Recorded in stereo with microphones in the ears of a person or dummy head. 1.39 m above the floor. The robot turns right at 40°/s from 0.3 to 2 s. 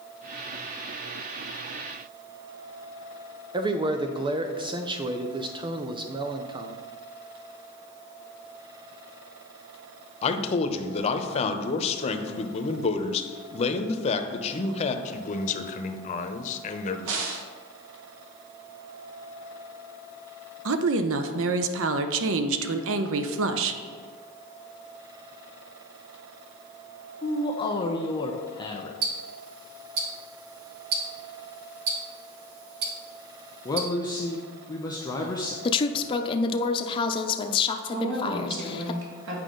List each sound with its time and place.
3.5 s a man speaking: 25° right (ahead or behind), 0.7 m
10.2 s a man speaking: 40° left (ahead or behind), 0.8 m
15.1 s a man speaking: 45° left (ahead or behind), 0.8 m
17.1 s a crack: 70° right (ahead or behind), 1.1 m
20.6 s a woman speaking: 75° right (ahead or behind), 0.7 m
27.2 s a man speaking: 25° left (ahead or behind), 0.7 m
29.0 s ticking: 50° right (ahead or behind), 0.8 m
33.6 s a man speaking: 20° left (ahead or behind), 0.7 m
35.6 s a woman speaking: 30° left (ahead or behind), 0.6 m
37.9 s a woman speaking: 70° right (ahead or behind), 2 m